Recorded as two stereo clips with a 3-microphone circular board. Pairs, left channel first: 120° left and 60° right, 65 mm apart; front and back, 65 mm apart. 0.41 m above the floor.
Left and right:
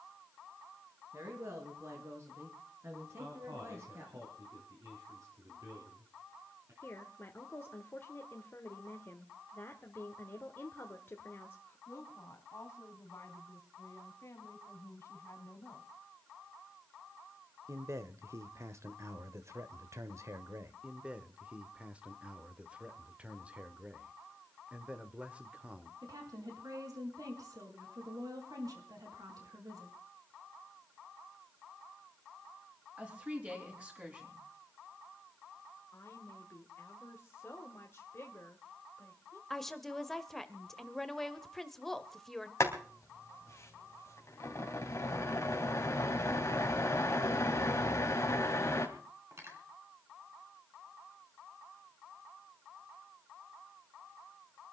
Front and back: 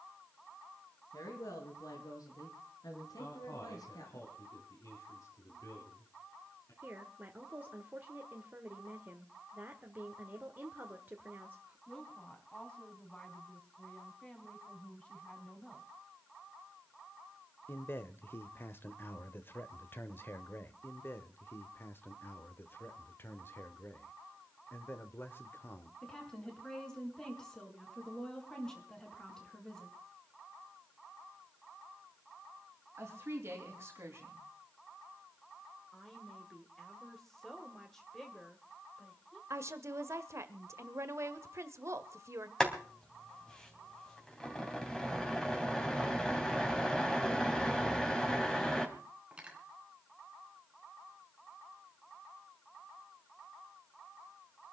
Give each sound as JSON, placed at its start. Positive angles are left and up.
{"t": 1.1, "sound": "a woman speaking", "azimuth_deg": -20, "distance_m": 6.0}
{"t": 3.2, "sound": "a man speaking", "azimuth_deg": -25, "distance_m": 3.5}
{"t": 6.8, "sound": "a woman speaking", "azimuth_deg": 140, "distance_m": 1.6}
{"t": 11.9, "sound": "a woman speaking", "azimuth_deg": 75, "distance_m": 4.0}
{"t": 17.7, "sound": "a man speaking", "azimuth_deg": -45, "distance_m": 1.2}
{"t": 20.8, "sound": "a man speaking", "azimuth_deg": -5, "distance_m": 1.4}
{"t": 26.0, "sound": "a woman speaking", "azimuth_deg": -80, "distance_m": 5.5}
{"t": 33.0, "sound": "a woman speaking", "azimuth_deg": -130, "distance_m": 6.0}
{"t": 35.9, "sound": "a woman speaking", "azimuth_deg": 85, "distance_m": 1.7}
{"t": 39.5, "sound": "a woman speaking", "azimuth_deg": -155, "distance_m": 1.3}
{"t": 42.6, "sound": "boiling", "azimuth_deg": 80, "distance_m": 3.0}
{"t": 49.3, "sound": "cutlery clinking", "azimuth_deg": -105, "distance_m": 3.0}